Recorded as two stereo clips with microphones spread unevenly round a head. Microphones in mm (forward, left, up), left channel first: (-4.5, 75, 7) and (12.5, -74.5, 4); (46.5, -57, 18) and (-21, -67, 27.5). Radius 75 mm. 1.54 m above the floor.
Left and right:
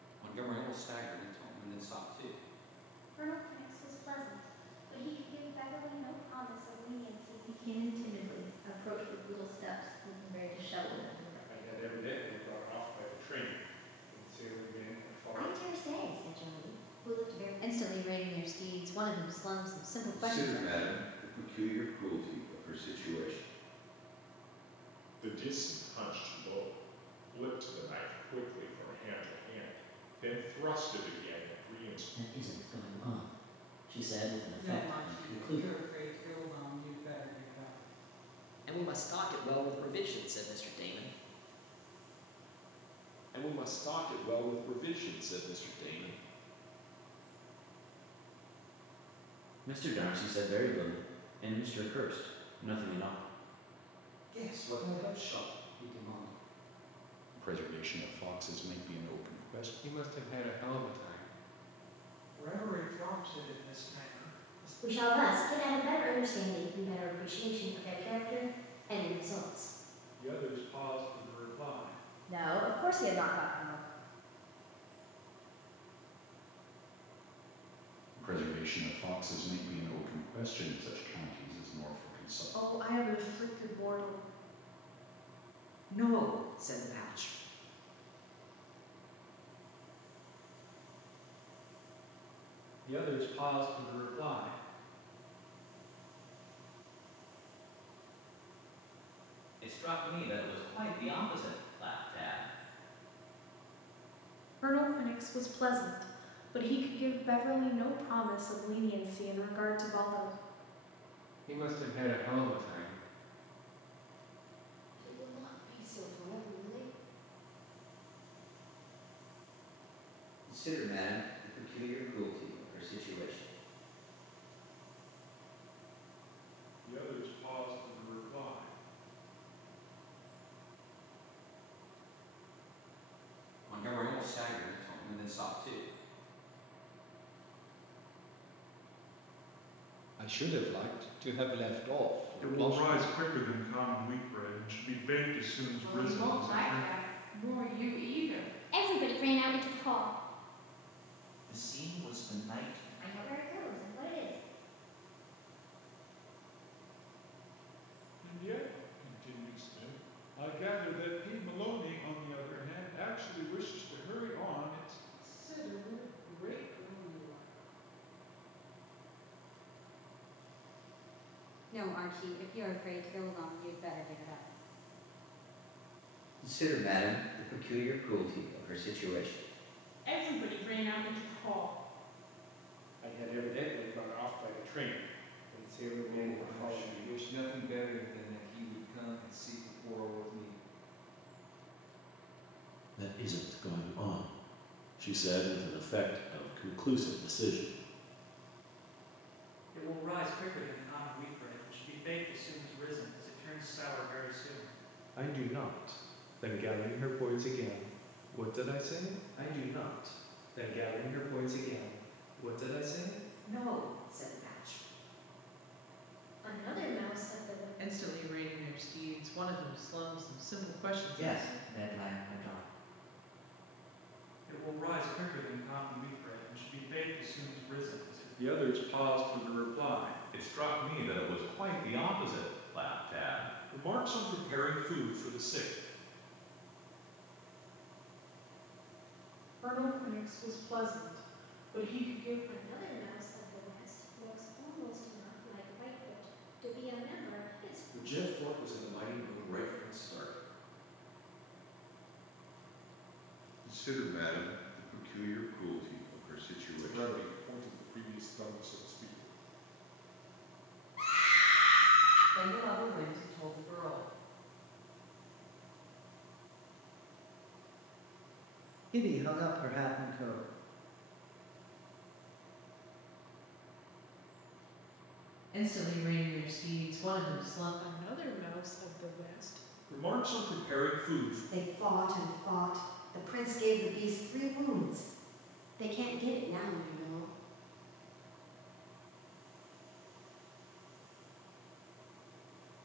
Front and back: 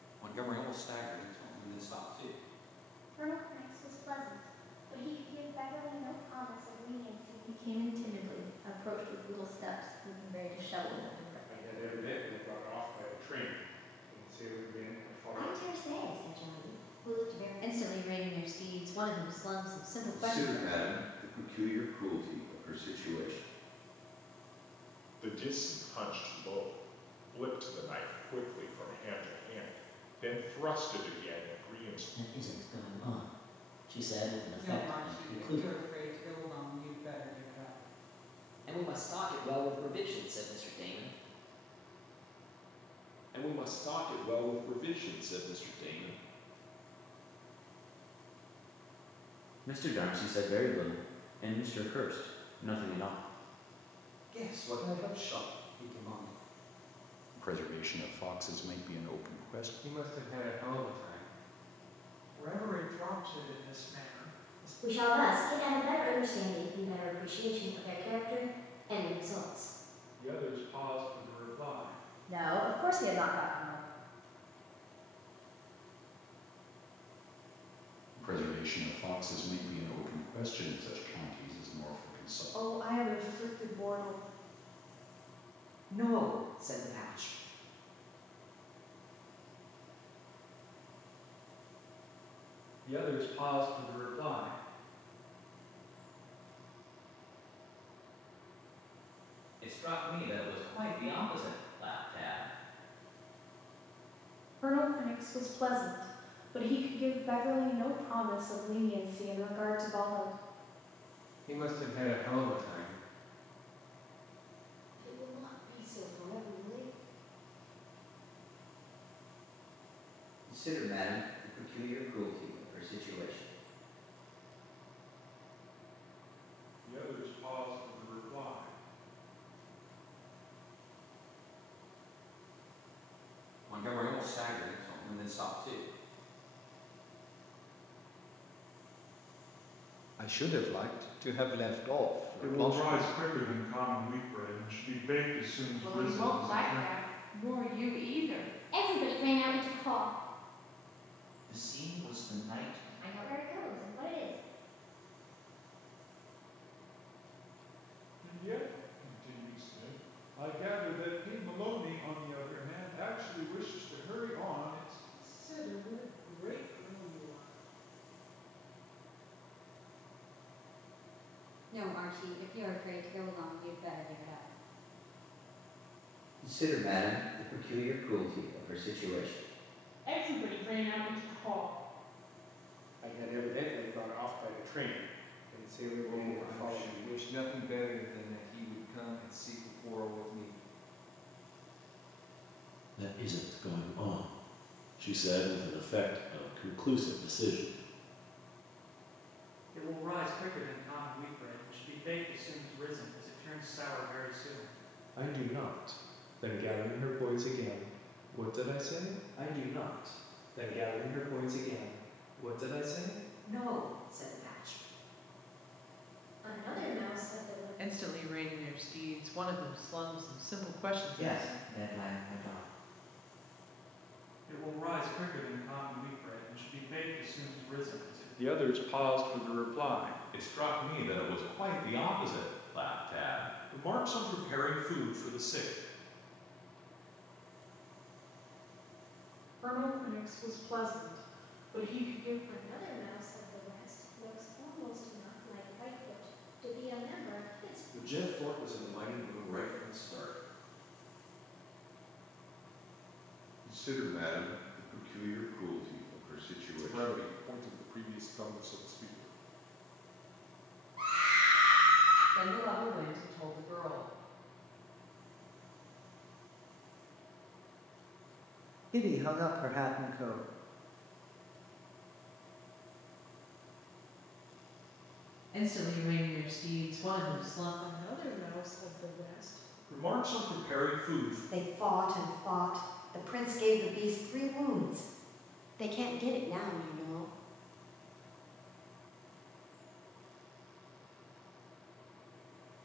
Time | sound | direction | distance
0.2 | a man speaking | 45° right | 0.6 m
3.2 | a woman speaking | 145° left | 1.7 m
7.5 | a woman speaking | 125° right | 0.7 m
11.5 | a man speaking | 140° left | 1.8 m
15.3 | a woman speaking | 5° left | 1.4 m
17.6 | a woman speaking | 35° left | 0.5 m
20.1 | a man speaking | 135° right | 1.0 m
25.2 | a man speaking | 60° right | 1.2 m
32.1 | a man speaking | 5° right | 1.0 m
34.6 | a woman speaking | 95° right | 1.1 m
38.7 | a man speaking | 105° left | 0.6 m
43.3 | a man speaking | 30° left | 0.6 m
49.7 | a man speaking | 40° right | 0.5 m
54.3 | a man speaking | 100° right | 1.1 m
57.4 | a man speaking | 40° right | 0.5 m
59.8 | a man speaking | 135° left | 0.5 m
62.4 | a man speaking | 145° right | 2.0 m
64.8 | a woman speaking | 175° left | 1.9 m
70.2 | a man speaking | 175° left | 1.9 m
72.3 | a woman speaking | 150° right | 0.6 m
78.2 | a man speaking | 5° right | 1.2 m
82.5 | a woman speaking | 95° left | 0.7 m
85.9 | a woman speaking | 125° left | 0.9 m
92.8 | a man speaking | 15° right | 1.5 m
99.6 | a man speaking | 155° left | 1.8 m
104.6 | a woman speaking | 95° left | 0.7 m
111.5 | a man speaking | 30° right | 1.0 m
115.0 | a woman speaking | 150° right | 2.0 m
120.5 | a man speaking | 150° left | 1.5 m
126.8 | a man speaking | 125° left | 1.1 m
133.7 | a man speaking | 170° left | 1.8 m
140.2 | a man speaking | 35° right | 0.5 m
142.4 | a man speaking | 100° left | 0.8 m
145.8 | a woman speaking | 100° right | 0.8 m
148.7 | a woman speaking | 55° left | 0.6 m
151.5 | a man speaking | 175° left | 1.1 m
152.9 | a woman speaking | 170° left | 1.1 m
158.2 | a man speaking | 145° left | 0.7 m
165.1 | a woman speaking | 45° left | 1.1 m
171.7 | a woman speaking | straight behind | 0.6 m
176.4 | a man speaking | 140° left | 0.8 m
180.1 | a woman speaking | 120° left | 0.6 m
183.0 | a man speaking | 130° right | 0.9 m
186.0 | a man speaking | 40° right | 0.8 m
193.0 | a man speaking | 30° left | 0.6 m
199.7 | a man speaking | 135° left | 1.7 m
205.2 | a man speaking | 165° right | 0.6 m
209.4 | a man speaking | 75° left | 1.2 m
213.4 | a woman speaking | 155° right | 2.0 m
216.4 | a woman speaking | 160° left | 2.0 m
217.8 | a woman speaking | 100° right | 0.7 m
221.2 | a man speaking | 25° left | 1.1 m
224.5 | a man speaking | 85° left | 1.4 m
228.4 | a man speaking | 70° right | 0.7 m
230.3 | a man speaking | 5° right | 0.9 m
233.7 | a man speaking | 25° right | 1.0 m
239.6 | a woman speaking | 150° right | 1.8 m
242.5 | a woman speaking | 55° left | 1.1 m
247.9 | a man speaking | 95° left | 1.2 m
253.7 | a man speaking | 105° left | 0.7 m
256.8 | a man speaking | 120° right | 0.6 m
261.0 | a scream | 150° left | 0.6 m
262.4 | a woman speaking | 170° right | 1.1 m
268.9 | a man speaking | 120° right | 0.6 m
275.5 | a woman speaking | 35° left | 1.8 m
277.8 | a woman speaking | 55° left | 0.5 m
279.9 | a man speaking | 145° right | 1.6 m
281.5 | a woman speaking | 100° right | 1.2 m
285.8 | a woman speaking | 75° right | 0.8 m